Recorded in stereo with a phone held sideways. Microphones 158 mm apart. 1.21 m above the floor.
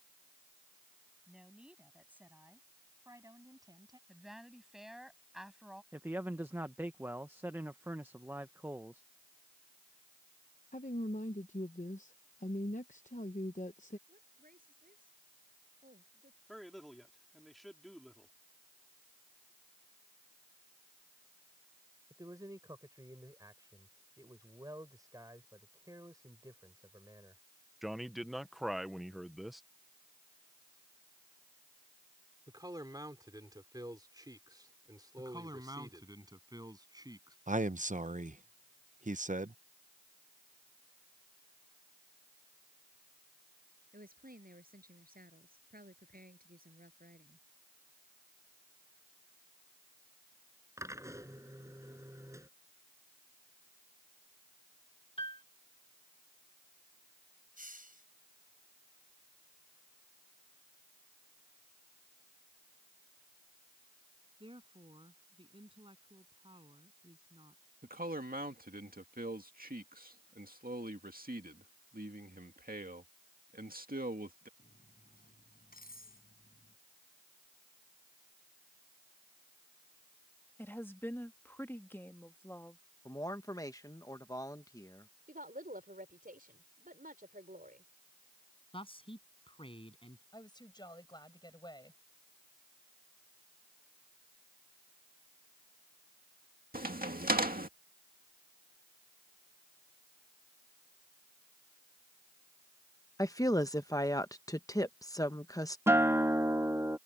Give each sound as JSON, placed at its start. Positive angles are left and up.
{"t": 1.3, "sound": "a woman speaking", "side_deg": -5}
{"t": 4.1, "sound": "a woman speaking", "side_deg": 0}
{"t": 5.9, "sound": "a man speaking", "side_deg": -15}
{"t": 10.7, "sound": "a woman speaking", "side_deg": 60}
{"t": 14.1, "sound": "a woman speaking", "side_deg": -70}
{"t": 16.5, "sound": "a man speaking", "side_deg": 0}
{"t": 22.1, "sound": "a man speaking", "side_deg": -25}
{"t": 27.8, "sound": "a man speaking", "side_deg": 0}
{"t": 32.5, "sound": "a man speaking", "side_deg": -25}
{"t": 35.2, "sound": "a man speaking", "side_deg": -25}
{"t": 37.5, "sound": "a man speaking", "side_deg": -60}
{"t": 43.9, "sound": "a woman speaking", "side_deg": -80}
{"t": 50.8, "sound": "a drill", "side_deg": -20}
{"t": 55.2, "sound": "a piano", "side_deg": 35}
{"t": 57.6, "sound": "a hiss", "side_deg": -70}
{"t": 64.4, "sound": "a woman speaking", "side_deg": -35}
{"t": 67.8, "sound": "a man speaking", "side_deg": -80}
{"t": 74.6, "sound": "cutlery clinking", "side_deg": 85}
{"t": 80.6, "sound": "a woman speaking", "side_deg": 15}
{"t": 83.0, "sound": "a man speaking", "side_deg": 25}
{"t": 85.3, "sound": "a woman speaking", "side_deg": -75}
{"t": 88.7, "sound": "a man speaking", "side_deg": 35}
{"t": 90.3, "sound": "a woman speaking", "side_deg": 30}
{"t": 96.7, "sound": "a crack", "side_deg": -80}
{"t": 103.2, "sound": "a woman speaking", "side_deg": 25}
{"t": 105.9, "sound": "a guitar", "side_deg": -15}